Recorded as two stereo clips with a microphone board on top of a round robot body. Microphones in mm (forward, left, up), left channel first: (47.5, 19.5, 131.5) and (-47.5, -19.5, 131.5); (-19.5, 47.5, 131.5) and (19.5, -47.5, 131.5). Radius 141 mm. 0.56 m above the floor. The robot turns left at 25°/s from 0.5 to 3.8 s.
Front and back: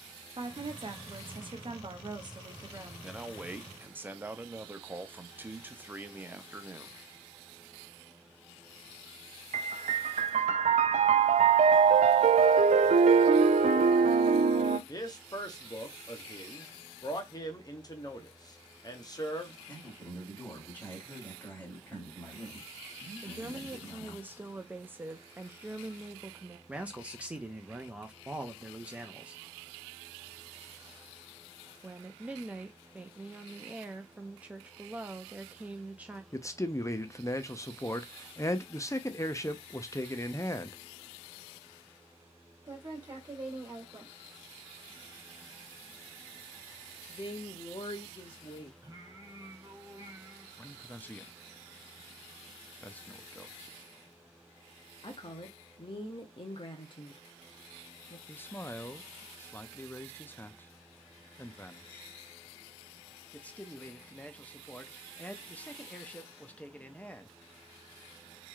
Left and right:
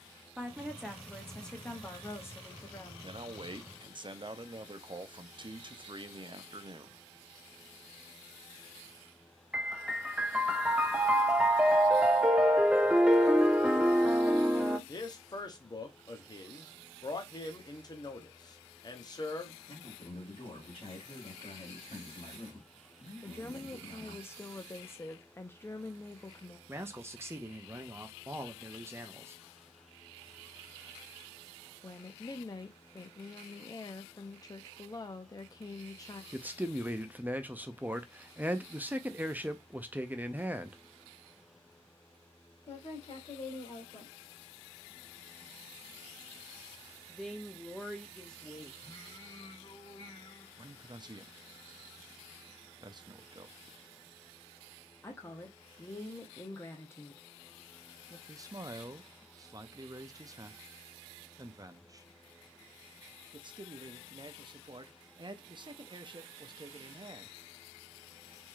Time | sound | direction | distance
0.4 | a woman speaking | 145° right | 1.3 m
3.0 | a man speaking | 70° right | 0.8 m
9.5 | a piano | 150° right | 0.5 m
14.9 | a man speaking | 70° left | 1.0 m
19.7 | a man speaking | 95° left | 2.5 m
23.2 | a woman speaking | 150° left | 0.7 m
26.7 | a man speaking | 95° right | 0.9 m
31.8 | a woman speaking | 135° left | 0.7 m
36.3 | a man speaking | 10° right | 0.7 m
42.7 | a woman speaking | 145° left | 1.8 m
47.1 | a woman speaking | 30° left | 1.2 m
48.8 | singing | 145° left | 2.5 m
50.6 | a man speaking | 45° right | 0.8 m
55.0 | a woman speaking | 50° left | 1.0 m
58.3 | a man speaking | 35° right | 0.7 m
63.3 | a man speaking | 50° right | 0.7 m